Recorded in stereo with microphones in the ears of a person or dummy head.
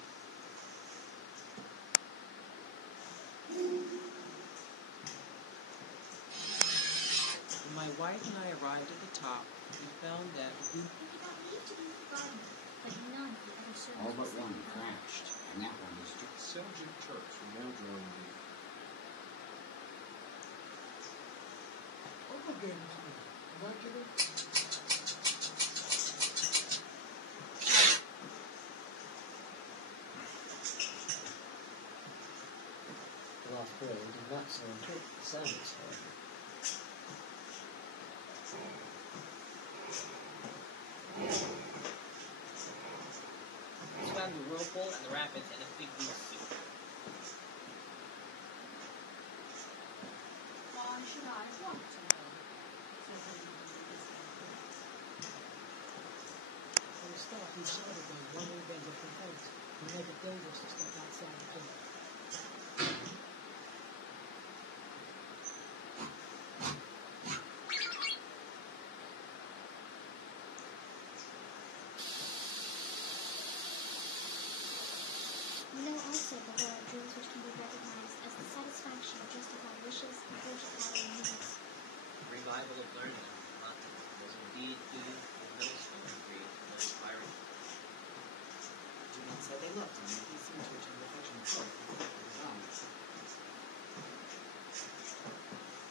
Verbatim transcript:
My wife and I arrived at the top and found that we did not need to leave the garden, but none of the other servants. All but one crashed, and that one is just Seljuk Turks from Eldron. What game is it? Am I kidding? The last player did not sound trick the sounds, however. It's found the whirlpool and the rapids and a big blue soup. Why should I want to know? They stop each other by running by different points and make it dangerous to step outside the door. We know also that there are dreams which can be recognized as the satisfaction of justified wishes and vegetarian needs. The revival of learning was indeed due to the middle school degree of inspiring. Do not say they loved him, he seemed to return affection both with his arms.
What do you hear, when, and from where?
3.5 s a shout: 65° right (ahead or behind), 1.3 m
6.3 s a zipper: 30° right (ahead or behind), 1.4 m
7.6 s a woman speaking: 60° left (ahead or behind), 0.5 m
11.0 s a woman speaking: 50° right (ahead or behind), 1.1 m
13.9 s a man speaking: 20° left (ahead or behind), 0.7 m
16.4 s a man speaking: 20° right (ahead or behind), 0.6 m
22.3 s a man speaking: 35° left (ahead or behind), 0.7 m
24.2 s scissors: 20° right (ahead or behind), 0.8 m
27.6 s tearing paper: 40° right (ahead or behind), 0.7 m
33.4 s a man speaking: 30° left (ahead or behind), 0.7 m
38.5 s breathing: 45° right (ahead or behind), 0.7 m
44.0 s a man speaking: 5° left (ahead or behind), 0.6 m
50.7 s a woman speaking: 25° left (ahead or behind), 1.0 m
57.0 s a man speaking: 15° right (ahead or behind), 0.6 m
62.8 s a gunshot: 60° right (ahead or behind), 1.5 m
66.0 s a whoosh: 40° right (ahead or behind), 0.6 m
67.7 s a ringtone: 55° left (ahead or behind), 0.8 m
72.0 s frying: 25° right (ahead or behind), 0.9 m
75.7 s a woman speaking: 25° left (ahead or behind), 0.6 m
82.2 s a man speaking: 55° right (ahead or behind), 0.8 m
89.1 s a man speaking: 25° left (ahead or behind), 0.9 m